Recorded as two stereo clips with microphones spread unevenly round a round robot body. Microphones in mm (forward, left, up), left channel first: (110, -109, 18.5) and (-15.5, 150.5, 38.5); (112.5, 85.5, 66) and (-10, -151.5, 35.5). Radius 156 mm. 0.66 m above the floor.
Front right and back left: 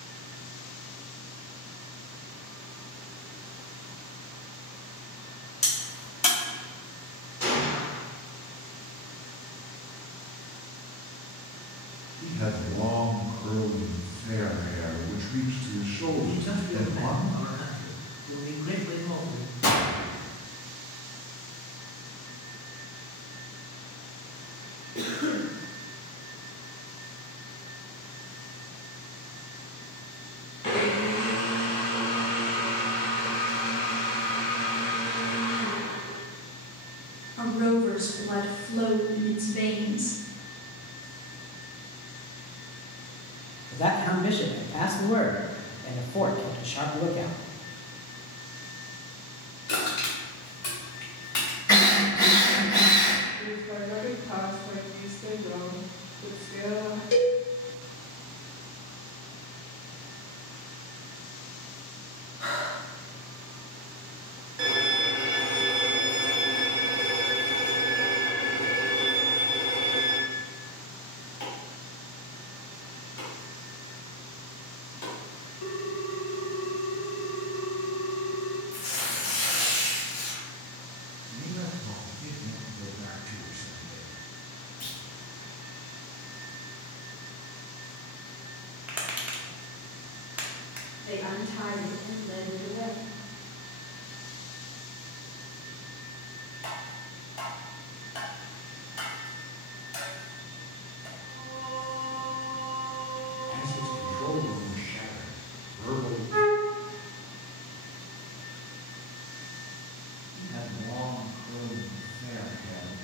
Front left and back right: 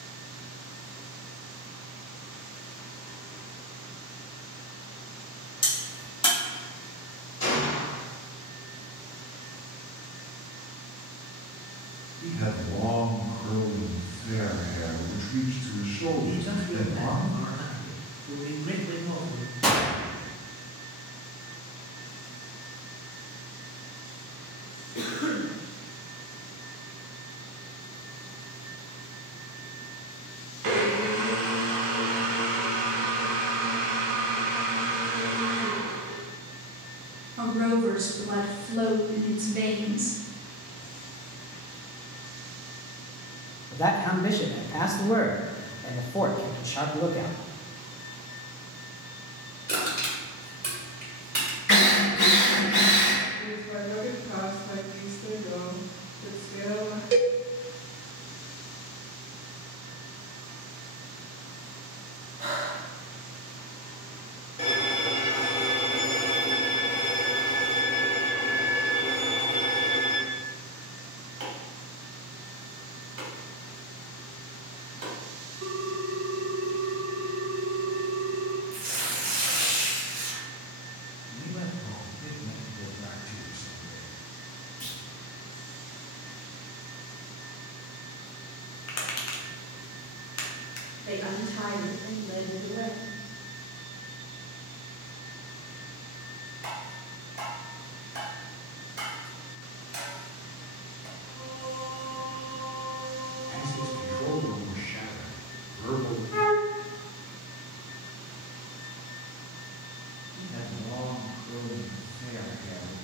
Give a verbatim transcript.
He had long, curly, fair hair which reached to his shoulders and arms. A rover's blood flowed in its veins. That Count Bishop had passed the word, and the fort kept a sharp lookout. They untied it and led it away. As his control room shattered, verbal. He had long, curly, fair hair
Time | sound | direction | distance
5.6 | a crack | 10° right | 1.2 m
7.4 | a gunshot | 20° left | 1.8 m
12.2 | a man speaking | 70° left | 1.6 m
16.2 | a man speaking | 65° right | 1.4 m
19.6 | a gunshot | 30° right | 1.4 m
24.9 | a cough | 50° left | 1.3 m
30.6 | a blender | 140° right | 0.8 m
37.4 | a woman speaking | 100° right | 1.3 m
43.7 | a man speaking | 20° right | 0.7 m
49.7 | crushing | 65° right | 2.0 m
51.7 | a drill | 15° left | 1.7 m
53.4 | a woman speaking | 35° left | 0.9 m
57.1 | a cowbell | 100° right | 0.9 m
62.4 | breathing | 85° right | 1.4 m
64.6 | a violin | 125° left | 0.8 m
71.4 | chopping | 105° right | 1.7 m
75.6 | a ringtone | 70° right | 0.7 m
78.7 | tearing paper | 60° right | 1.6 m
81.3 | a man speaking | 135° left | 0.8 m
84.8 | a clunk | 5° right | 1.0 m
88.9 | tapping | 30° left | 0.7 m
91.0 | a woman speaking | 70° right | 2.0 m
96.6 | tapping | 65° right | 1.9 m
101.3 | singing | 85° left | 1.0 m
103.5 | a man speaking | 60° left | 1.2 m
106.3 | a flute | 65° left | 1.3 m
110.3 | a man speaking | 95° left | 0.9 m